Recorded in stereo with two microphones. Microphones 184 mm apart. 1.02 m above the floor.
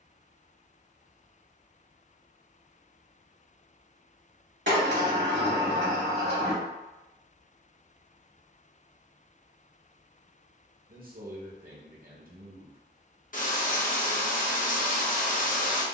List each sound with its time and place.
4.7 s a sliding door: 80° right, 1.9 m
10.9 s a man speaking: 50° right (ahead or behind), 0.8 m
13.3 s frying: 45° left (ahead or behind), 0.7 m